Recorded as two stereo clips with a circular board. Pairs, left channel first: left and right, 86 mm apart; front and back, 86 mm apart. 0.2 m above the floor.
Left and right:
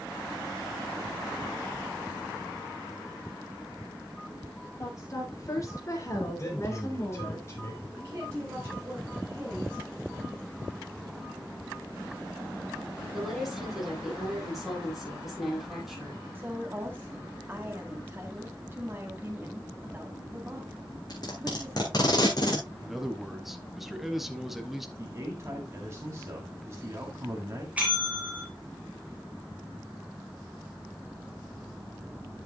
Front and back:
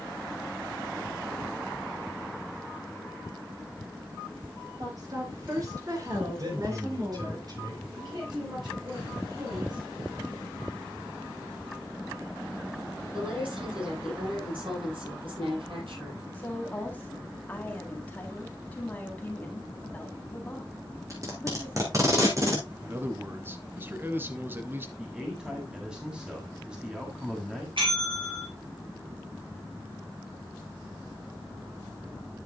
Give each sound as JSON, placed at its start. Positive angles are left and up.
{"t": 4.8, "sound": "a woman speaking", "azimuth_deg": 140, "distance_m": 5.0}
{"t": 6.4, "sound": "a man speaking", "azimuth_deg": 145, "distance_m": 5.0}
{"t": 7.9, "sound": "a woman speaking", "azimuth_deg": -145, "distance_m": 5.5}
{"t": 13.1, "sound": "a woman speaking", "azimuth_deg": -175, "distance_m": 9.0}
{"t": 16.4, "sound": "a woman speaking", "azimuth_deg": -55, "distance_m": 1.8}
{"t": 21.1, "sound": "tape being pulled", "azimuth_deg": 130, "distance_m": 3.0}
{"t": 22.8, "sound": "a man speaking", "azimuth_deg": -175, "distance_m": 1.1}
{"t": 25.0, "sound": "a man speaking", "azimuth_deg": -105, "distance_m": 1.9}
{"t": 27.8, "sound": "a bell", "azimuth_deg": -165, "distance_m": 3.5}